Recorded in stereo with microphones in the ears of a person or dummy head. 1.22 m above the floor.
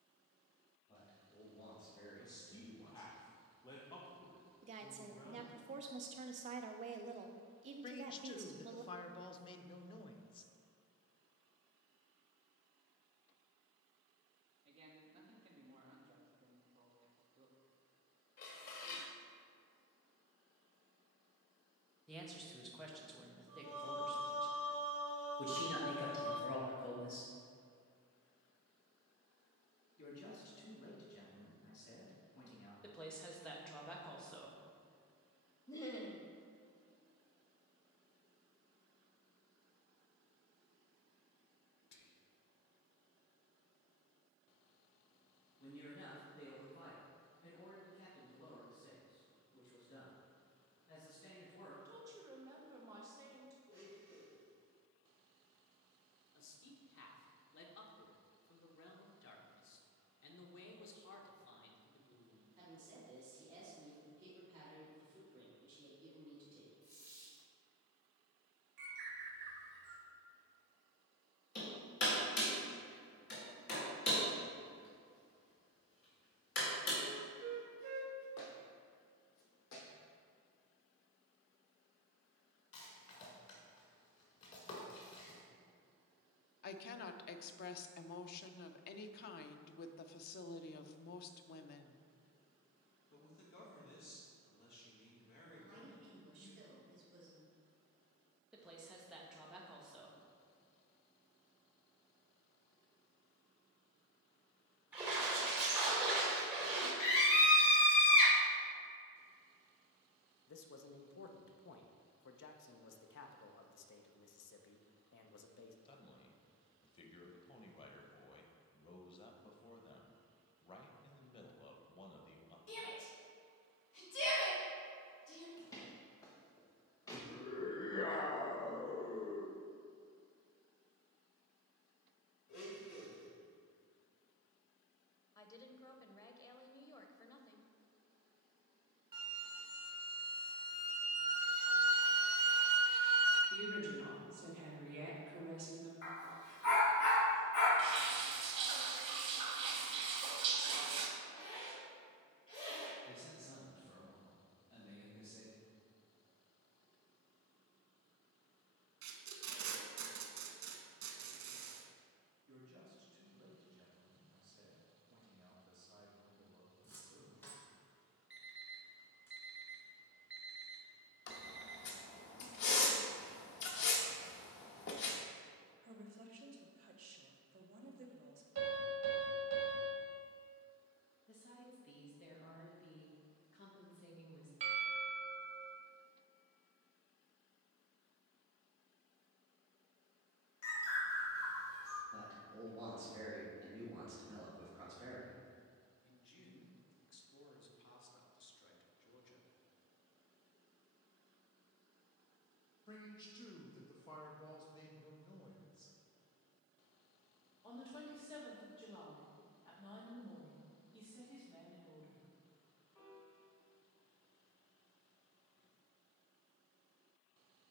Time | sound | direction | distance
0.9 | a man speaking | 35° left (ahead or behind) | 2.5 m
2.2 | a man speaking | 20° left (ahead or behind) | 0.9 m
4.6 | a woman speaking | 40° right (ahead or behind) | 0.6 m
7.8 | a man speaking | 30° left (ahead or behind) | 0.6 m
14.7 | a man speaking | 30° right (ahead or behind) | 1.1 m
18.4 | dishes clattering | 50° left (ahead or behind) | 1.0 m
22.1 | a man speaking | centre (ahead or behind) | 0.9 m
23.5 | singing | 60° right (ahead or behind) | 2.5 m
25.4 | a man speaking | 45° left (ahead or behind) | 1.0 m
30.0 | a man speaking | 60° left (ahead or behind) | 2.5 m
32.8 | a woman speaking | 5° left (ahead or behind) | 0.9 m
35.7 | laughter | 20° left (ahead or behind) | 0.8 m
41.9 | whispering | 60° left (ahead or behind) | 0.6 m
45.6 | a man speaking | 50° left (ahead or behind) | 1.7 m
51.9 | a woman speaking | 20° right (ahead or behind) | 1.1 m
53.7 | a blender | 25° left (ahead or behind) | 1.8 m
56.4 | a man speaking | 70° left (ahead or behind) | 1.2 m
62.6 | a woman speaking | 20° right (ahead or behind) | 2.5 m
66.8 | a dropped coin | 15° left (ahead or behind) | 0.6 m
68.8 | a bird | 60° right (ahead or behind) | 1.3 m
71.5 | hammering | 55° left (ahead or behind) | 2.5 m
77.0 | a flute | 45° right (ahead or behind) | 1.6 m
78.4 | footsteps | 60° left (ahead or behind) | 2 m
82.7 | a rattle | 40° left (ahead or behind) | 1.6 m
86.6 | a woman speaking | 55° left (ahead or behind) | 0.5 m
93.1 | a man speaking | 50° left (ahead or behind) | 1.6 m
95.5 | a woman speaking | 40° right (ahead or behind) | 2 m
98.5 | a woman speaking | 5° right (ahead or behind) | 1.1 m
104.9 | a splash | 10° right (ahead or behind) | 2.5 m
107.0 | a scream | 75° left (ahead or behind) | 1.4 m
110.5 | a man speaking | 60° left (ahead or behind) | 0.7 m
115.8 | a man speaking | 30° left (ahead or behind) | 0.8 m
122.7 | a shout | 65° left (ahead or behind) | 2.5 m
125.6 | a door slam | 20° left (ahead or behind) | 0.9 m
127.3 | a scream | 30° left (ahead or behind) | 0.7 m
132.5 | a blender | 40° left (ahead or behind) | 1.3 m
135.3 | a woman speaking | 20° left (ahead or behind) | 0.7 m
139.1 | a flute | 25° right (ahead or behind) | 0.9 m
143.5 | a woman speaking | 45° right (ahead or behind) | 2.0 m
146.0 | a dog barking | 60° left (ahead or behind) | 2 m
147.8 | dripping | 35° right (ahead or behind) | 0.9 m
151.2 | a zipper | 30° left (ahead or behind) | 1.4 m
153.1 | a man speaking | 30° left (ahead or behind) | 1.5 m
159.0 | tape being pulled | 75° right (ahead or behind) | 1.2 m
162.4 | a man speaking | 75° right (ahead or behind) | 2.5 m
166.8 | a cupboard door | 10° left (ahead or behind) | 0.7 m
168.3 | an alarm clock | 5° right (ahead or behind) | 0.7 m
171.3 | a squeak | 60° left (ahead or behind) | 0.9 m
175.8 | a woman speaking | 45° right (ahead or behind) | 0.9 m
178.6 | a piano | 70° right (ahead or behind) | 2 m
181.3 | a woman speaking | 40° left (ahead or behind) | 1.4 m
184.6 | a bell | 40° right (ahead or behind) | 0.9 m
190.6 | a bird | 80° left | 1.7 m
192.1 | a man speaking | 15° right (ahead or behind) | 1.3 m
196.0 | a man speaking | 60° left (ahead or behind) | 1.0 m
202.9 | a man speaking | 25° left (ahead or behind) | 1.1 m
207.6 | a woman speaking | 30° left (ahead or behind) | 1.8 m
212.9 | a piano | 15° left (ahead or behind) | 1.3 m